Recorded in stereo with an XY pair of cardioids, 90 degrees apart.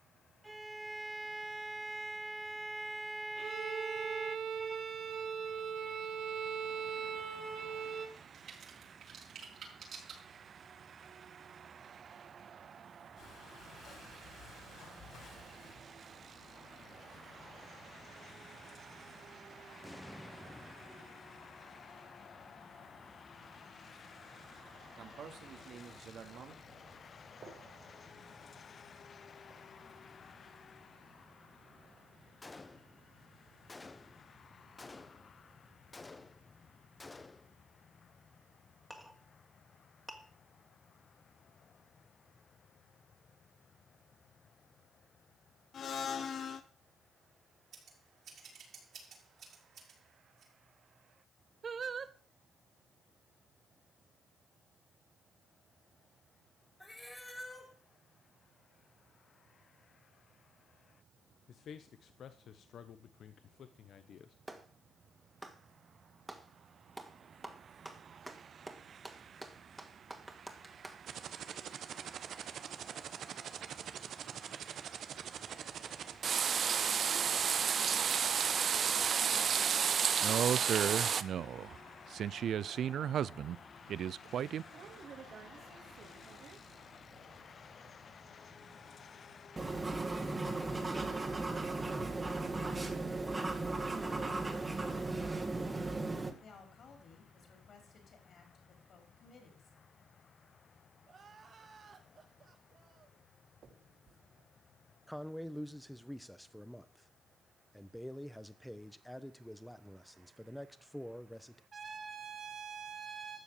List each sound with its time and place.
0.4 s a violin: 10° right, 0.8 m
3.4 s a violin: 65° right, 4 m
8.2 s a crack: 65° right, 5 m
13.2 s breathing: 70° left, 6.5 m
19.8 s an explosion: 10° left, 1.1 m
25.0 s a man speaking: 65° right, 2.5 m
27.4 s a gunshot: 55° right, 4.5 m
32.4 s a gunshot: 25° left, 1.1 m
38.9 s a clink: 5° left, 2.5 m
45.7 s a blender: 60° left, 1.3 m
47.7 s scissors: 65° right, 5 m
51.6 s singing: 45° right, 0.9 m
56.8 s a cat meowing: 10° left, 3 m
61.5 s a man speaking: 65° left, 0.9 m
64.5 s a clap: 10° right, 2 m
71.1 s typing on a keyboard: 70° right, 1.1 m
76.2 s frying: 50° right, 0.6 m
80.2 s a man speaking: 65° right, 0.6 m
84.7 s a woman speaking: 70° right, 3.5 m
89.6 s writing: 25° right, 2 m
96.4 s a woman speaking: 60° left, 4.5 m
101.1 s crying: 45° right, 2 m
103.6 s a finger snap: 70° right, 5.5 m
105.1 s a man speaking: 5° left, 1.2 m
111.7 s a trumpet: 50° right, 3 m